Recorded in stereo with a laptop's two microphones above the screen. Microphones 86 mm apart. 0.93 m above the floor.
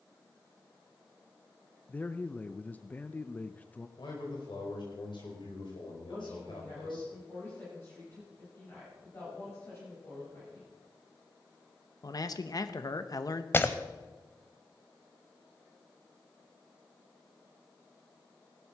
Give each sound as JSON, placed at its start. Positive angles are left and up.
{"t": 1.9, "sound": "a man speaking", "side_deg": 20, "distance_m": 0.5}
{"t": 4.0, "sound": "a man speaking", "side_deg": 70, "distance_m": 4.5}
{"t": 6.1, "sound": "a woman speaking", "side_deg": 30, "distance_m": 5.5}
{"t": 12.0, "sound": "a man speaking", "side_deg": 50, "distance_m": 0.9}
{"t": 13.5, "sound": "breaking glass", "side_deg": 30, "distance_m": 0.9}